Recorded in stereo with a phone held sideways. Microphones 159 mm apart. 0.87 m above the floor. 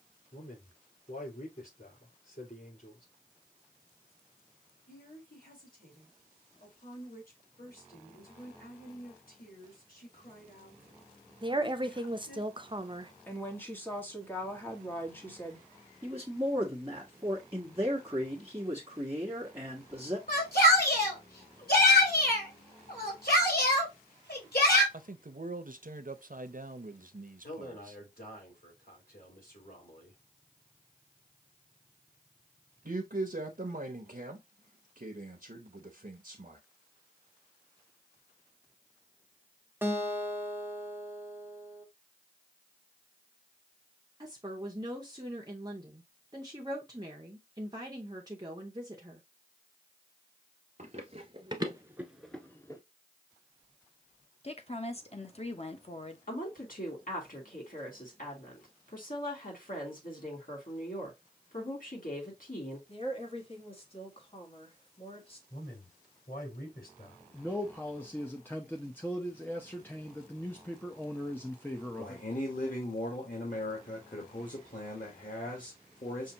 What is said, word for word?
"Woman, why weepest thou?" said the angels. Here he hesitated, upon which, bursting into an agony of tears, she cried out. There everything was still calmer. And when she saw Sir Galahad ride, she said, "He was more than that, for in their creed he was creator and possessor." "I'll kill you! Get out here! I'll kill you! Get out!" I think the world is turned upside down with his knees. Tilda and I are dying for a cocktail, Mister Romilly. "Duke is at the mining camp," Kate answered with a faint smile. Hesper was no sooner in London than she wrote to Mary, inviting her to go and visit her. Dick promised, and the three went forward. A month or two after Kate Ferris's advent, Priscilla had friends visiting her from New York, for whom she gave a tea. And there everything was still calmer, more abs- "Woman, why weepest thou?" "No policy is attempted until it is ascertained that the newspaper owner is in favor of it." "Why, any living mortal in America could oppose a plan that has for its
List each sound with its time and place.
0.3 s a man speaking: 55° left (ahead or behind), 4 m
4.9 s a woman speaking: 70° left (ahead or behind), 3 m
11.4 s a woman speaking: 30° right (ahead or behind), 0.6 m
13.3 s a woman speaking: 15° left (ahead or behind), 1.5 m
16.0 s a man speaking: 15° right (ahead or behind), 1.3 m
20.3 s a shout: 85° left, 3.5 m
24.9 s a man speaking: 60° right (ahead or behind), 0.6 m
27.4 s a man speaking: 70° left (ahead or behind), 2.5 m
32.9 s a man speaking: 65° right (ahead or behind), 0.7 m
39.8 s a guitar: 15° right (ahead or behind), 0.7 m
44.2 s a woman speaking: 25° right (ahead or behind), 0.8 m
50.8 s running footsteps: 45° right (ahead or behind), 1.2 m; by 52.8 s 25° left (ahead or behind), 0.8 m
54.4 s a woman speaking: 40° left (ahead or behind), 0.8 m
56.3 s a woman speaking: 65° left (ahead or behind), 2.5 m
62.9 s a woman speaking: 35° left (ahead or behind), 1.5 m
65.5 s a man speaking: 80° left, 4 m
67.3 s a man speaking: 15° left (ahead or behind), 0.6 m
72.0 s a man speaking: 60° left (ahead or behind), 1.4 m